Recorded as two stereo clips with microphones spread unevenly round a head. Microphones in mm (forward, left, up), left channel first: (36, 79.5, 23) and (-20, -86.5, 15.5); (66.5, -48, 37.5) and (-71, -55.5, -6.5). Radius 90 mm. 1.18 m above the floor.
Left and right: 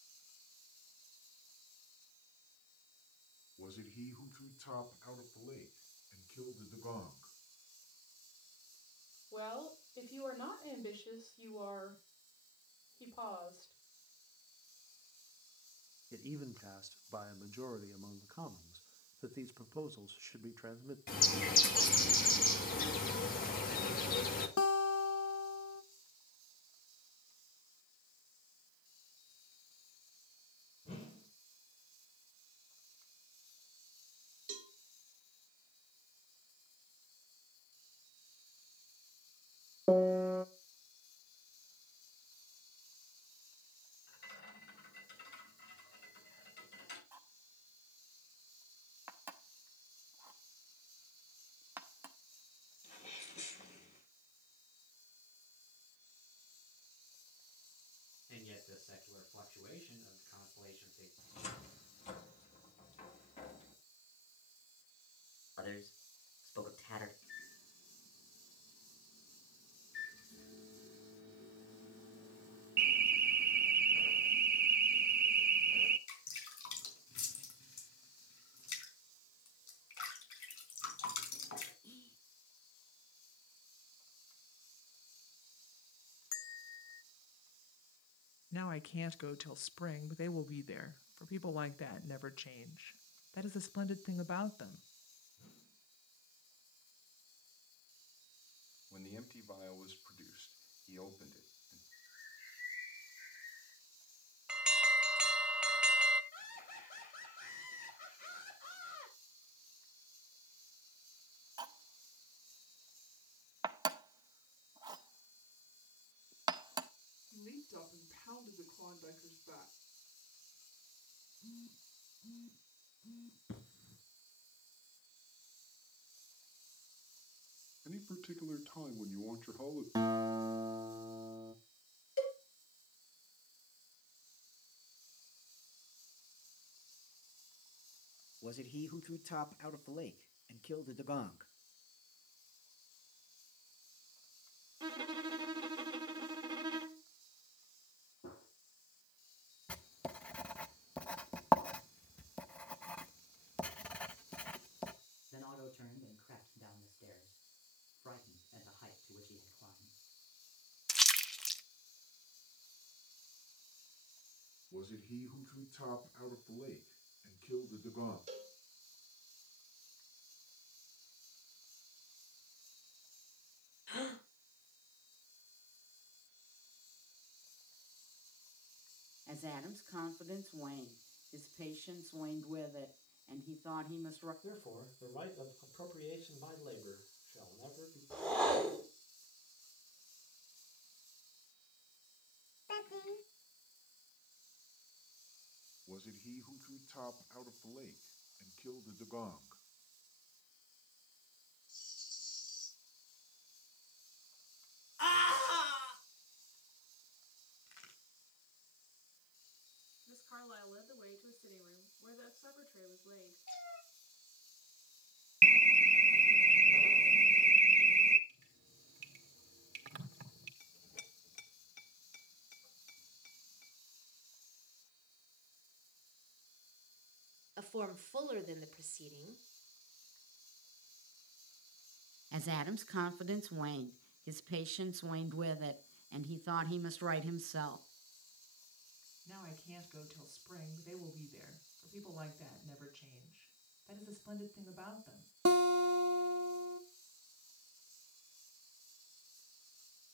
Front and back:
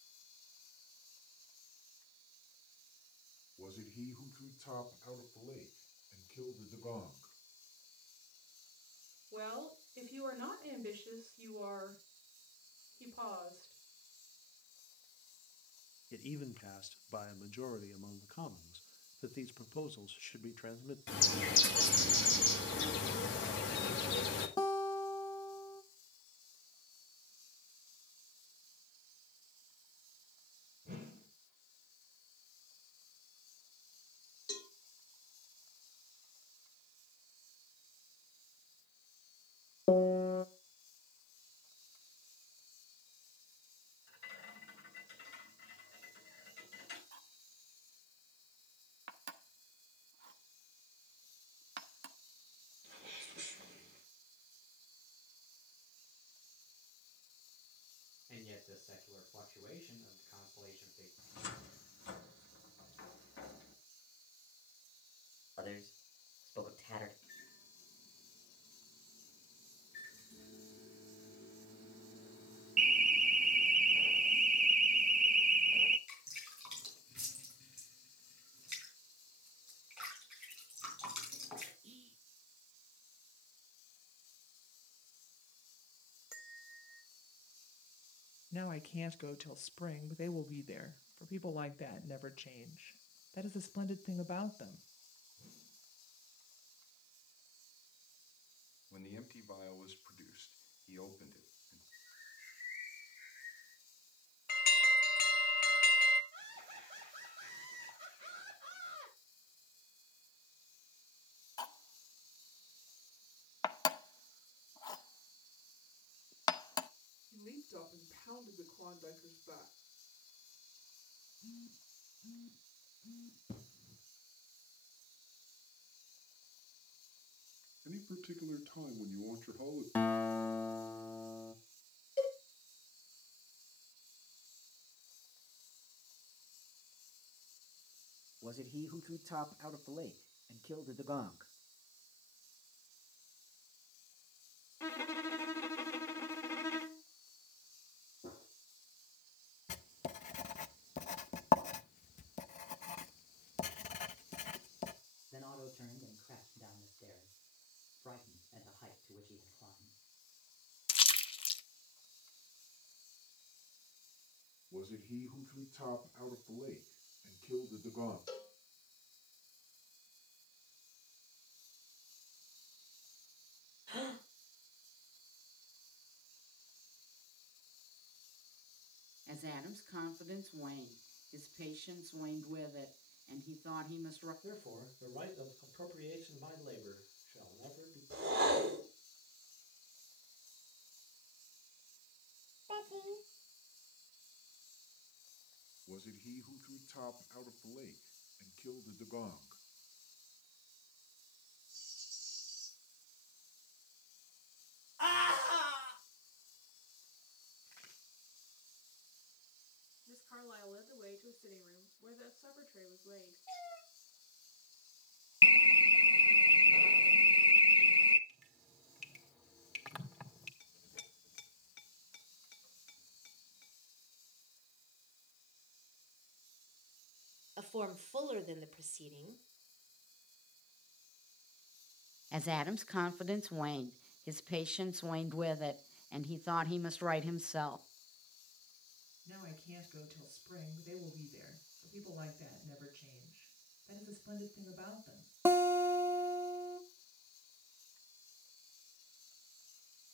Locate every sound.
3.6 s a man speaking: 85° left, 2.5 m; by 7.3 s 65° left, 5 m
9.3 s a woman speaking: 140° left, 3.5 m
16.1 s a man speaking: 35° right, 1.0 m
21.1 s a bird: 30° left, 2.0 m
24.6 s a guitar: 75° left, 0.8 m
30.9 s a whoosh: 130° left, 3 m
34.5 s a cowbell: 60° right, 1.7 m
39.9 s a piano: 40° right, 0.6 m
44.1 s a rattle: 35° left, 4 m
47.1 s cutlery clinking: 170° left, 0.7 m
52.8 s a sneeze: 125° left, 5.5 m
58.3 s a man speaking: 90° left, 4.5 m
61.2 s a cupboard door: 15° left, 1.8 m
65.6 s a man speaking: 65° left, 4.5 m
67.2 s a microwave: 45° left, 5.5 m
72.8 s an alarm: 140° right, 0.5 m
76.1 s dripping: 90° left, 4 m
81.8 s whispering: 150° left, 1.1 m
86.3 s a bell: 95° left, 0.8 m
88.5 s a woman speaking: 60° left, 0.7 m
95.4 s a whoosh: 65° left, 5.5 m
98.9 s a man speaking: 5° left, 2.5 m
101.9 s a bird: 90° left, 6.5 m
104.5 s an alarm: 25° right, 1.2 m
106.3 s laughter: 120° left, 5.5 m
111.6 s cutlery clinking: 40° right, 0.6 m
117.3 s a woman speaking: 45° left, 8 m
121.4 s a phone buzzing: 10° left, 2 m
123.5 s an explosion: 55° left, 3 m
127.8 s a man speaking: 160° left, 1.6 m
129.9 s a guitar: 45° right, 0.8 m
132.2 s a cowbell: 55° left, 3 m
138.4 s a man speaking: 120° left, 0.9 m
144.8 s a violin: 45° right, 0.7 m
148.2 s a gunshot: 50° left, 6.5 m
149.7 s writing: 10° right, 0.7 m
155.3 s a man speaking: 80° left, 2.5 m
160.9 s a splash: 15° right, 0.5 m
164.7 s a man speaking: 110° left, 7.5 m
168.3 s a cowbell: 55° right, 1.9 m
173.9 s a gasp: 110° left, 2.5 m
179.3 s a woman speaking: 175° left, 1.8 m
184.4 s a man speaking: 130° left, 4 m
188.1 s a whoosh: 155° left, 3 m
192.7 s a child speaking: 115° left, 0.6 m
195.9 s a man speaking: 15° right, 1.1 m
201.7 s a rattle: 135° left, 4 m
205.0 s a scream: 105° left, 6 m
207.7 s a crack: 75° left, 4 m
210.1 s a woman speaking: 85° left, 9 m
213.5 s a cat meowing: 75° left, 3.5 m
215.4 s an alarm: 55° right, 0.7 m
218.3 s dripping: 80° right, 1.8 m
220.6 s a clink: 20° left, 1.3 m
227.6 s a woman speaking: 150° right, 1.4 m
232.3 s a woman speaking: 95° right, 0.9 m
239.2 s a woman speaking: 160° left, 3.5 m
245.4 s a guitar: 90° right, 0.9 m